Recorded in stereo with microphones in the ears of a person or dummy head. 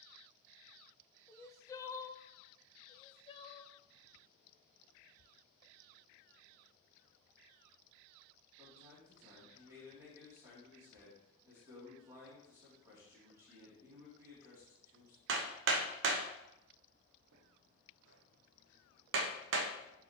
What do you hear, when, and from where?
1.3 s crying: 15° left (ahead or behind), 0.5 m
2.9 s crying: 30° left (ahead or behind), 0.5 m
8.6 s a man speaking: 15° right (ahead or behind), 3 m
15.3 s hammering: 75° right (ahead or behind), 0.9 m